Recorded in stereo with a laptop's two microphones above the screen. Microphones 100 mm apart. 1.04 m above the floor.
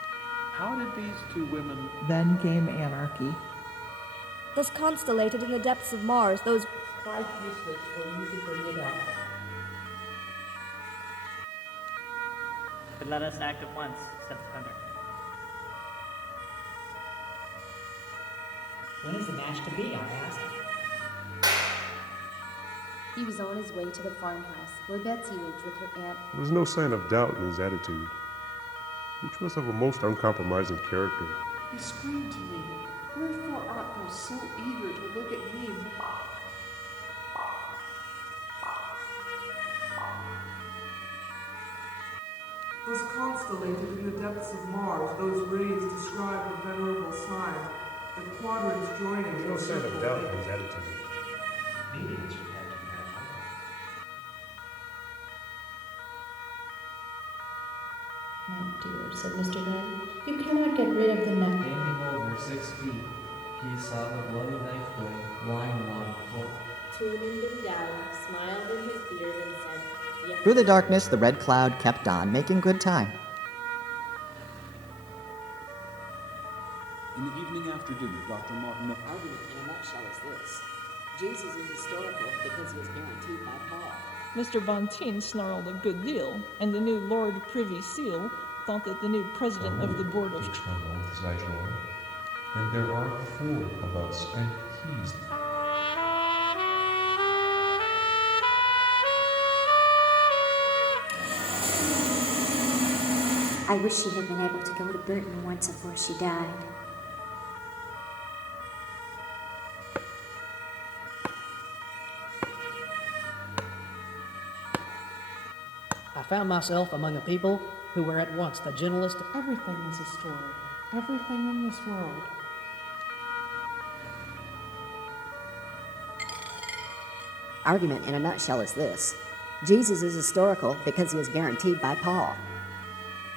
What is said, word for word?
How did these two women... Then came anarchy. Thus constellated in the depths of Mars, those... Quite useless for you to bring it up. But let us act at once, said the Thunder. When is the match to be, I asked. He was on his way to the farmhouse, where Betsy lived with her aunt. There was no sign of doubt in his attitude, which was of a most uncompromising character. He screamed to me, "Wherefore art thou so eager to look at me?" Was constellated in the depths of Mars, those rays describe a venerable sign, the quadrants joining. There was no sign of doubt in his attitude. Maybe it's your head. My dear, said Mister Dunn, you cannot get rid of the neck. Bending over six feet, he saw the bloody knife blade lying along the floor. Tuned him down, smiled in his beard, and said, yes. Through the darkness, the red cloud kept on, making good time. In the evening after dinner, Doctor Martin... The argument in a nutshell is this. Jesus is historical because he is guaranteed by Paul. Mister Bonteen snarled a good deal, and the new Lord Privy Seal thought that the new president oh, of the Board of... Trade, and there are four of us, and he's... I wish she had been able to go to Burton once before she died. I found myself among a people who were at once the gentlest. Everything is a story. Everything in this world. Argument in a nutshell is this. Jesus is historical because he is guaranteed by Paul.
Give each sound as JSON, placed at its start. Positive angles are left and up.
{"t": 0.5, "sound": "a man speaking", "side_deg": -15, "distance_m": 2.5}
{"t": 2.0, "sound": "a woman speaking", "side_deg": 25, "distance_m": 1.1}
{"t": 4.6, "sound": "a woman speaking", "side_deg": -60, "distance_m": 0.7}
{"t": 6.8, "sound": "a woman speaking", "side_deg": 30, "distance_m": 4.5}
{"t": 13.0, "sound": "a man speaking", "side_deg": 20, "distance_m": 2.0}
{"t": 19.0, "sound": "a man speaking", "side_deg": 80, "distance_m": 3.5}
{"t": 21.4, "sound": "a clap", "side_deg": -45, "distance_m": 3.5}
{"t": 23.2, "sound": "a woman speaking", "side_deg": 45, "distance_m": 2.0}
{"t": 26.3, "sound": "a man speaking", "side_deg": -35, "distance_m": 0.7}
{"t": 31.7, "sound": "a woman speaking", "side_deg": -5, "distance_m": 2.5}
{"t": 36.0, "sound": "a pop", "side_deg": -40, "distance_m": 9.0}
{"t": 42.9, "sound": "a woman speaking", "side_deg": -25, "distance_m": 8.5}
{"t": 49.3, "sound": "a man speaking", "side_deg": 30, "distance_m": 4.5}
{"t": 51.9, "sound": "a man speaking", "side_deg": -5, "distance_m": 7.5}
{"t": 58.5, "sound": "a woman speaking", "side_deg": -85, "distance_m": 5.0}
{"t": 61.6, "sound": "a man speaking", "side_deg": 10, "distance_m": 7.0}
{"t": 66.9, "sound": "a woman speaking", "side_deg": 80, "distance_m": 4.0}
{"t": 70.5, "sound": "a man speaking", "side_deg": -40, "distance_m": 0.6}
{"t": 77.2, "sound": "a man speaking", "side_deg": -50, "distance_m": 1.4}
{"t": 79.0, "sound": "a woman speaking", "side_deg": -80, "distance_m": 2.5}
{"t": 84.3, "sound": "a woman speaking", "side_deg": 75, "distance_m": 0.9}
{"t": 89.6, "sound": "a man speaking", "side_deg": -35, "distance_m": 5.5}
{"t": 95.3, "sound": "a trumpet", "side_deg": 55, "distance_m": 1.0}
{"t": 101.1, "sound": "sawing", "side_deg": -70, "distance_m": 6.0}
{"t": 103.7, "sound": "a woman speaking", "side_deg": 30, "distance_m": 2.5}
{"t": 110.0, "sound": "chopping", "side_deg": -15, "distance_m": 0.8}
{"t": 116.2, "sound": "a man speaking", "side_deg": 60, "distance_m": 1.0}
{"t": 119.3, "sound": "a woman speaking", "side_deg": -70, "distance_m": 2.0}
{"t": 126.2, "sound": "a dropped coin", "side_deg": -15, "distance_m": 1.1}
{"t": 127.7, "sound": "a woman speaking", "side_deg": -30, "distance_m": 0.5}